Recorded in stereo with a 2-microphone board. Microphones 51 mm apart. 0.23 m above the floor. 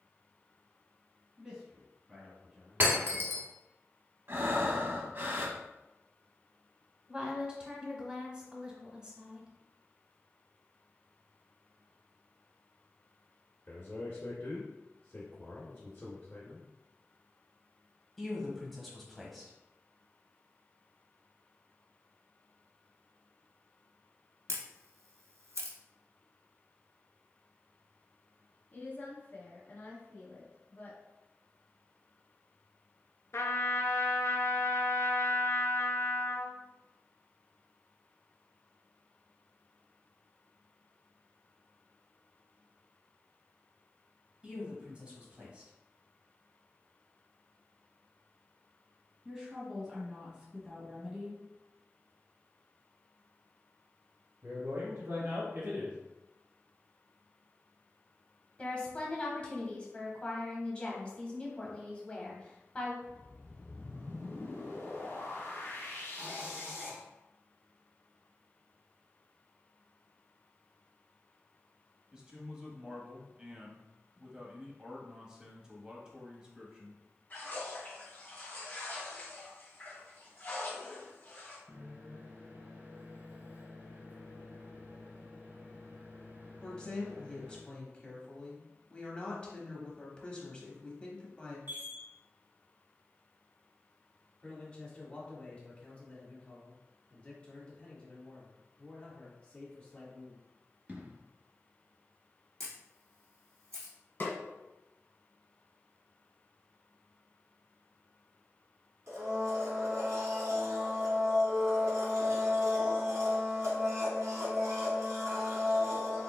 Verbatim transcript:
Mystery. Right up the Violet turned her glance a little aside. As I expected, said Quarles with some excitement. Here the princess was placed. It is unfair, and I feel it, but... Here the princess was placed. Your troubles are not without remedy. We are going to find out if it is. There are splendid opportunities for acquiring the gems these Newport ladies wear by... His tomb was of marble and, without any art nonsense or laudatory inscription, For example, he explained carefully, we are not tender with our prisoners if we think that by... Colonel Winchester walked away to a council that had been called, and Dick turned to Pennington and Warren, who were not hurt, save for slight wounds.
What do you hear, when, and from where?
1.4 s a man speaking: 10° right (ahead or behind), 1.7 m
2.8 s breaking glass: 45° right (ahead or behind), 1.0 m
4.3 s breathing: 45° right (ahead or behind), 0.6 m
7.1 s a woman speaking: 15° right (ahead or behind), 1.1 m
13.7 s a man speaking: 40° left (ahead or behind), 1.9 m
18.2 s a man speaking: centre (ahead or behind), 0.9 m
24.5 s a camera shutter: 65° right (ahead or behind), 0.7 m
28.7 s a woman speaking: 35° left (ahead or behind), 1.5 m
33.3 s a trumpet: 65° left (ahead or behind), 0.6 m
44.4 s a man speaking: 20° right (ahead or behind), 1.7 m
49.2 s a woman speaking: 10° right (ahead or behind), 1.6 m
54.4 s a man speaking: 50° right (ahead or behind), 1.6 m
58.6 s a woman speaking: 25° left (ahead or behind), 1.0 m
63.0 s a whoosh: 50° left (ahead or behind), 0.9 m
66.2 s a cough: 25° right (ahead or behind), 1.6 m
72.1 s a man speaking: 15° right (ahead or behind), 1.0 m
77.3 s a splash: 35° left (ahead or behind), 1.7 m
81.7 s a microwave: 35° right (ahead or behind), 1.8 m
86.6 s a woman speaking: 20° left (ahead or behind), 1.0 m
91.7 s a chime: 45° right (ahead or behind), 1.9 m
94.4 s a man speaking: 25° left (ahead or behind), 1.7 m
100.9 s an explosion: 35° right (ahead or behind), 0.9 m
102.6 s a camera shutter: 75° right (ahead or behind), 2.0 m
104.2 s a snare drum: 45° left (ahead or behind), 1.4 m
109.1 s a blender: 70° right (ahead or behind), 1.6 m